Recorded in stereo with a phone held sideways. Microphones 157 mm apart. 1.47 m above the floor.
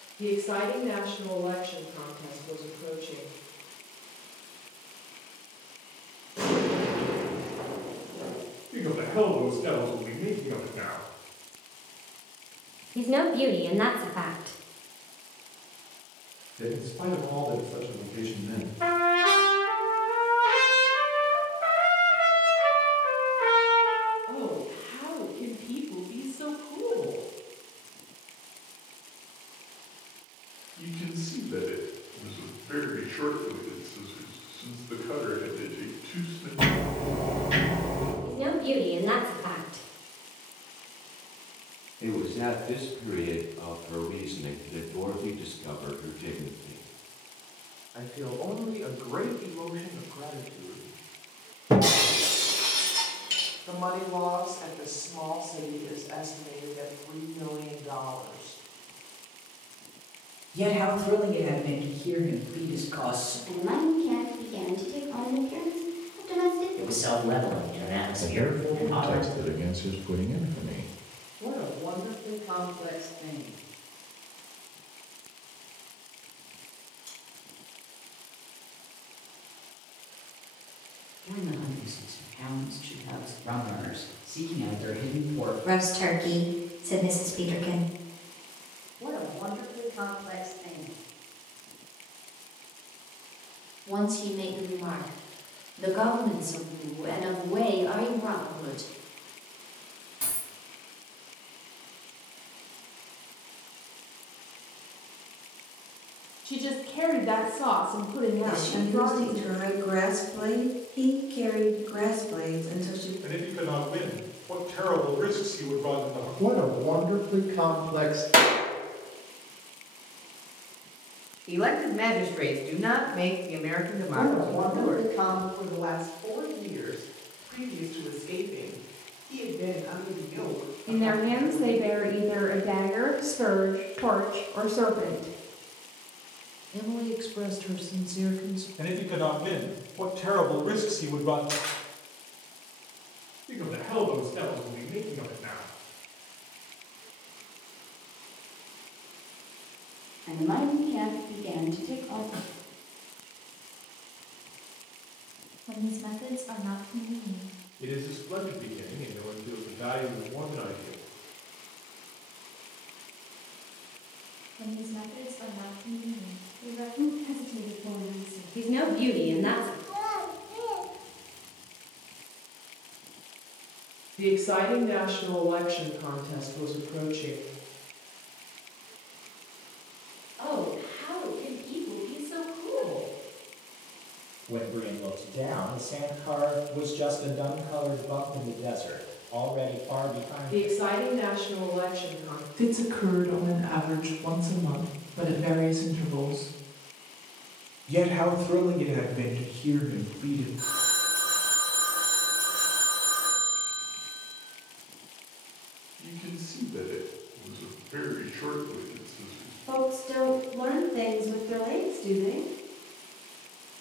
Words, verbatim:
The exciting national election contest was approaching. Think of the hell those devils will be making of it now. He's no beauty, and that's a fact. Yet in spite of all that such a vocation meant, oh, how can people be so cruel? You can see that it was a very short-bladed scissors, since the cutter had to take two snips. He's no beauty, and that's a fact. It was at this period of her reasoning that Dorothy discovered her dignity. I feel only a great emotion of gratitude. The money loss at this small city is estimated at three million dollars. Yet how thrilling it had been to hear him plead his cause. And money can't begin to take on an appearance of domestic. It was self-leveling in an atmosphere and texted against his putting in for me. What a wonderfully complex thing. During the hunting season, hounds, shootouts, rum runners, seeking out their hidden pork. Roast turkey, said Missus Peterkin. What a wonderfully complex thing. Once he made the remark, the governments of Wu and of Wei are in brotherhood. She just carried that sauce and put it out. As she used her right grass blade, he carried grass blades until she... And if he could not win, what terrible risks he would run in the... What a wonderfully complex... Elected magistrates do not make the American democracy wonderfully common for the last four years, previous to escaping. He had been under the yoke. In their hands they bear either a dagger, scourge, torch, or serpent. Emily expressed her sincere concern. And if he could not win, what terrible risks he would run. Think of the hell those devils will be making of it now. And the mighty cat began to take off. When these methods are not convenient. It is a splendid beginning, and no one feels the value of more than I do. When these methods are not convenient. The reverend hesitated for an answer. He's no beauty, and that's... The exciting national election contest was approaching. Oh, how can people be so cruel? When Breen looked down, the sandcar was just a dun-colored bump in the desert, already far behind. The exciting national election contest. Fits occurred on an average once a month, but at various intervals. Yet how thrilling it had been to hear him plead. You can see that it was a very short-bladed scissors. Folks don't learn things with their legs, do they?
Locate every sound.
0.2 s a woman speaking: 60° left (ahead or behind), 1.1 m
6.4 s an explosion: 5° right (ahead or behind), 1.2 m
8.7 s a man speaking: 50° right (ahead or behind), 1.0 m
12.9 s a woman speaking: 10° right (ahead or behind), 0.5 m
16.6 s a man speaking: 80° right, 1.7 m
18.8 s a trumpet: 30° right (ahead or behind), 1.2 m
24.3 s a woman speaking: 50° left (ahead or behind), 0.6 m
30.8 s a man speaking: 10° right (ahead or behind), 1.4 m
36.6 s ticking: 35° right (ahead or behind), 1.4 m
38.2 s a woman speaking: 35° right (ahead or behind), 1.0 m
42.0 s a man speaking: 35° left (ahead or behind), 0.8 m
47.9 s a man speaking: 10° right (ahead or behind), 1.2 m
51.7 s breaking glass: 25° right (ahead or behind), 0.9 m
53.7 s a woman speaking: 10° left (ahead or behind), 0.9 m
60.5 s a man speaking: 35° right (ahead or behind), 1.6 m
63.5 s a woman speaking: 10° right (ahead or behind), 1.2 m
66.8 s a man speaking: 75° right (ahead or behind), 1.0 m
68.2 s a man speaking: 75° right (ahead or behind), 0.5 m
71.4 s a woman speaking: 35° right (ahead or behind), 1.1 m
77.1 s chewing: 60° right (ahead or behind), 1.8 m
81.2 s a man speaking: 50° left (ahead or behind), 0.9 m
83.4 s a man speaking: 50° right (ahead or behind), 1.2 m
85.6 s a woman speaking: 20° right (ahead or behind), 1.4 m
89.0 s a woman speaking: 5° right (ahead or behind), 0.8 m
93.9 s a woman speaking: centre (ahead or behind), 0.9 m
100.2 s a dropped coin: 10° right (ahead or behind), 1.2 m
106.5 s a woman speaking: 35° left (ahead or behind), 0.6 m
108.5 s a woman speaking: 5° left (ahead or behind), 0.9 m
113.2 s a man speaking: 10° right (ahead or behind), 1.0 m
116.4 s a woman speaking: 55° right (ahead or behind), 0.7 m
118.3 s a clap: 65° right (ahead or behind), 0.8 m
121.5 s a man speaking: 5° right (ahead or behind), 0.7 m
124.2 s a woman speaking: 20° left (ahead or behind), 0.9 m
125.5 s a woman speaking: 85° right, 1.5 m
130.9 s a woman speaking: 20° right (ahead or behind), 0.5 m
136.7 s a woman speaking: 5° right (ahead or behind), 0.5 m
138.8 s a man speaking: 50° left (ahead or behind), 0.8 m
141.5 s a camera shutter: 5° left (ahead or behind), 0.8 m
143.5 s a man speaking: 35° right (ahead or behind), 1.2 m
150.3 s a woman speaking: 15° right (ahead or behind), 1.0 m
152.3 s a snare drum: 40° right (ahead or behind), 1.8 m
155.7 s a woman speaking: 25° right (ahead or behind), 0.5 m
157.8 s a man speaking: 50° right (ahead or behind), 1.3 m
164.6 s a woman speaking: 50° right (ahead or behind), 1.0 m
167.0 s a woman speaking: 65° right (ahead or behind), 1.0 m
168.6 s a woman speaking: 60° left (ahead or behind), 0.6 m
169.8 s a child speaking: 5° right (ahead or behind), 0.5 m
174.2 s a woman speaking: 70° left (ahead or behind), 0.8 m
180.4 s a woman speaking: 85° right, 1.7 m
184.5 s a man speaking: 45° right (ahead or behind), 0.6 m
190.5 s a woman speaking: 65° right (ahead or behind), 1.3 m
192.6 s a woman speaking: 70° right (ahead or behind), 0.9 m
197.9 s a man speaking: 45° right (ahead or behind), 0.7 m
200.6 s a phone ringing: 20° right (ahead or behind), 1.6 m
206.0 s a man speaking: 75° right (ahead or behind), 1.0 m
209.7 s a woman speaking: 20° right (ahead or behind), 1.7 m